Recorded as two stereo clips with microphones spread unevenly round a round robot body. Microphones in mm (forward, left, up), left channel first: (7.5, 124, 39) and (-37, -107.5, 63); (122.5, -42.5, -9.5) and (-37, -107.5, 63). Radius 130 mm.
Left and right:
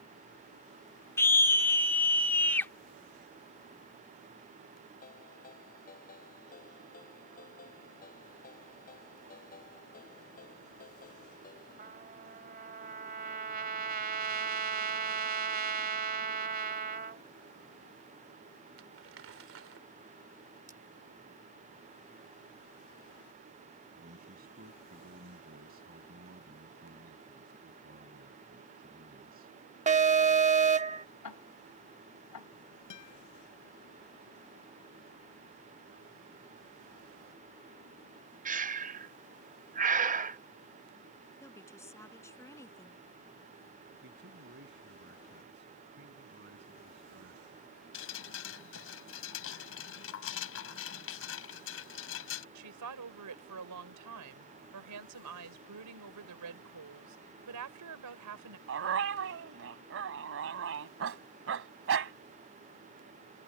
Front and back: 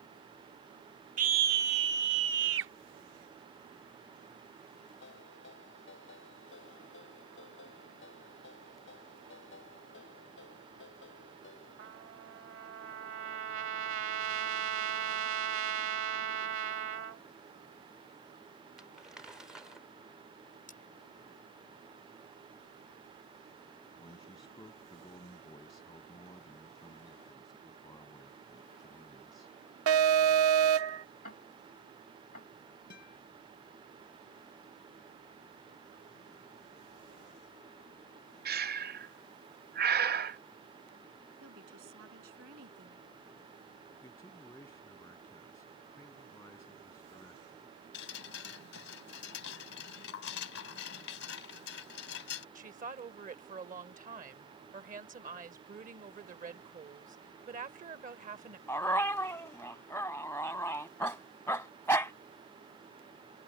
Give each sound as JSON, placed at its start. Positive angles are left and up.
{"t": 1.2, "sound": "a scream", "azimuth_deg": 145}
{"t": 5.0, "sound": "a ringtone", "azimuth_deg": 20}
{"t": 11.8, "sound": "a trumpet", "azimuth_deg": -155}
{"t": 18.8, "sound": "crumpling", "azimuth_deg": -65}
{"t": 20.7, "sound": "cutlery clinking", "azimuth_deg": -25}
{"t": 23.9, "sound": "a man speaking", "azimuth_deg": -45}
{"t": 29.9, "sound": "an alarm", "azimuth_deg": -165}
{"t": 31.2, "sound": "ticking", "azimuth_deg": 70}
{"t": 32.9, "sound": "a guitar", "azimuth_deg": 80}
{"t": 38.5, "sound": "breathing", "azimuth_deg": -135}
{"t": 41.4, "sound": "a woman speaking", "azimuth_deg": 160}
{"t": 43.9, "sound": "a man speaking", "azimuth_deg": -50}
{"t": 47.9, "sound": "dripping", "azimuth_deg": 40}
{"t": 52.5, "sound": "a woman speaking", "azimuth_deg": -110}
{"t": 58.7, "sound": "a dog barking", "azimuth_deg": -60}